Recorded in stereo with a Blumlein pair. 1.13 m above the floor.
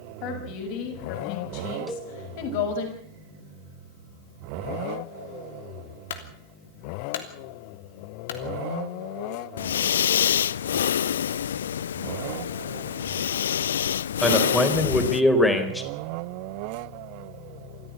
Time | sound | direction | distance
0.2 | a woman speaking | 40° left | 7 m
1.9 | a cowbell | straight ahead | 1.4 m
6.1 | a clunk | 60° left | 3 m
9.6 | breathing | 65° left | 0.6 m
14.2 | a man speaking | 5° left | 4 m